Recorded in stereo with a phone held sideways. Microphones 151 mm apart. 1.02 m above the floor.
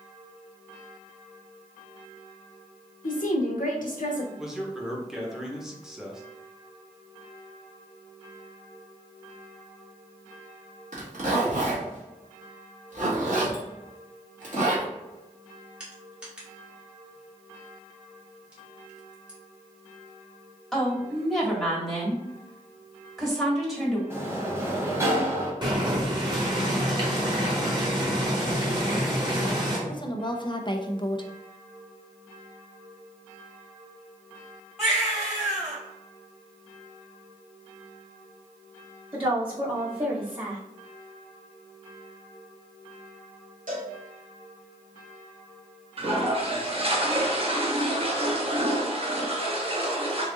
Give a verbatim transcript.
He seemed in great distress of... Was your herb gathering a success? Oh, never mind then. Cassandra turned away. It's on a well-flat baking board. The dolls were all very sad.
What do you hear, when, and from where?
3.0 s a woman speaking: 65° left (ahead or behind), 1.2 m
4.4 s a man speaking: 5° right (ahead or behind), 0.9 m
10.9 s a zipper: 60° right (ahead or behind), 1.6 m
15.8 s crushing: 5° right (ahead or behind), 1.3 m
20.7 s a woman speaking: centre (ahead or behind), 1.8 m
24.1 s a sliding door: 20° right (ahead or behind), 1.1 m
25.6 s boiling: 30° right (ahead or behind), 1.3 m
29.9 s a woman speaking: 35° left (ahead or behind), 0.5 m
34.8 s a baby crying: centre (ahead or behind), 2 m
39.1 s a woman speaking: 35° right (ahead or behind), 1.9 m
43.7 s a cowbell: 70° right (ahead or behind), 1.4 m
46.0 s a toilet flushing: 40° right (ahead or behind), 1.0 m